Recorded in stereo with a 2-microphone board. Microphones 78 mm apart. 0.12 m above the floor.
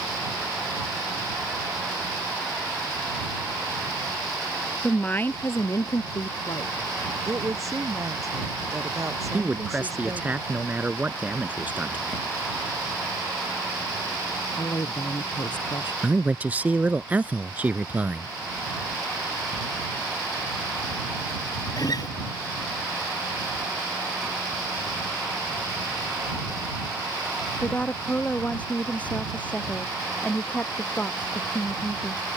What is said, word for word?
The mind has an incomplete life. It would seem natural that about San He would press the attack no matter what damage was done to him. I laid down the postcard. I went to see little Ethel, she replied. The god Apollo once made himself a shepherd, and he kept the flocks for King Enki.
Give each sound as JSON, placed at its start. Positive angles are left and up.
{"t": 4.8, "sound": "a woman speaking", "side_deg": 10}
{"t": 7.3, "sound": "a woman speaking", "side_deg": -45}
{"t": 9.3, "sound": "a man speaking", "side_deg": -20}
{"t": 14.6, "sound": "a woman speaking", "side_deg": 65}
{"t": 16.0, "sound": "a man speaking", "side_deg": -20}
{"t": 21.8, "sound": "a guitar", "side_deg": 55}
{"t": 27.6, "sound": "a woman speaking", "side_deg": 20}